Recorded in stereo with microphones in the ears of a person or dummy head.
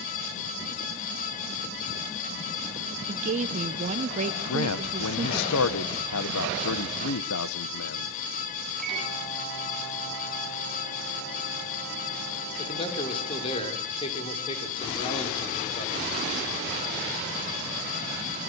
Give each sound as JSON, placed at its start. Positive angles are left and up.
{"t": 3.1, "sound": "a woman speaking", "side_deg": -40, "distance_m": 1.2}
{"t": 4.5, "sound": "a man speaking", "side_deg": 85, "distance_m": 1.6}
{"t": 8.8, "sound": "a microwave", "side_deg": 0, "distance_m": 9.5}
{"t": 12.6, "sound": "a man speaking", "side_deg": 30, "distance_m": 5.0}